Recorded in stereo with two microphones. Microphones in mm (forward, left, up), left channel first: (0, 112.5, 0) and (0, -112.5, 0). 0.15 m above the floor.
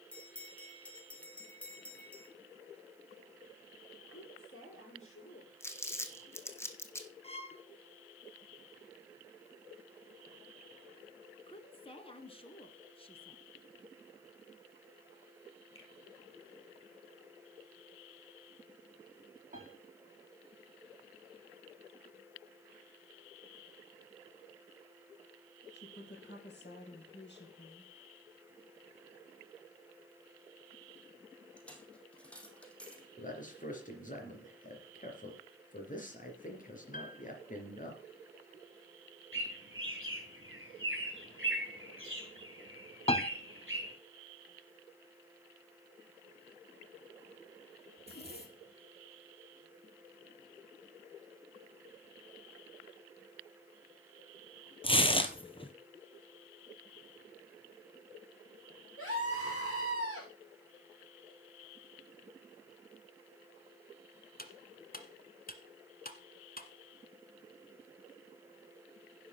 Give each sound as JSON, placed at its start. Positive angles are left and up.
{"t": 0.1, "sound": "a bell", "side_deg": 5, "distance_m": 2.0}
{"t": 4.1, "sound": "a woman speaking", "side_deg": 65, "distance_m": 6.5}
{"t": 5.6, "sound": "crumpling", "side_deg": 10, "distance_m": 1.1}
{"t": 7.2, "sound": "a violin", "side_deg": 25, "distance_m": 0.8}
{"t": 11.5, "sound": "a woman speaking", "side_deg": 25, "distance_m": 1.5}
{"t": 15.8, "sound": "a finger snap", "side_deg": 70, "distance_m": 2.5}
{"t": 19.5, "sound": "a piano", "side_deg": -35, "distance_m": 4.0}
{"t": 25.7, "sound": "a woman speaking", "side_deg": 55, "distance_m": 5.5}
{"t": 31.6, "sound": "a dropped coin", "side_deg": 5, "distance_m": 2.5}
{"t": 33.2, "sound": "a man speaking", "side_deg": 35, "distance_m": 3.0}
{"t": 36.9, "sound": "a piano", "side_deg": 35, "distance_m": 1.7}
{"t": 39.3, "sound": "a bird", "side_deg": -60, "distance_m": 3.0}
{"t": 43.1, "sound": "a piano", "side_deg": 25, "distance_m": 0.6}
{"t": 48.0, "sound": "a zipper", "side_deg": 45, "distance_m": 1.6}
{"t": 54.8, "sound": "tearing paper", "side_deg": 25, "distance_m": 1.0}
{"t": 59.0, "sound": "a scream", "side_deg": 70, "distance_m": 5.5}
{"t": 64.4, "sound": "cutlery clinking", "side_deg": 40, "distance_m": 1.2}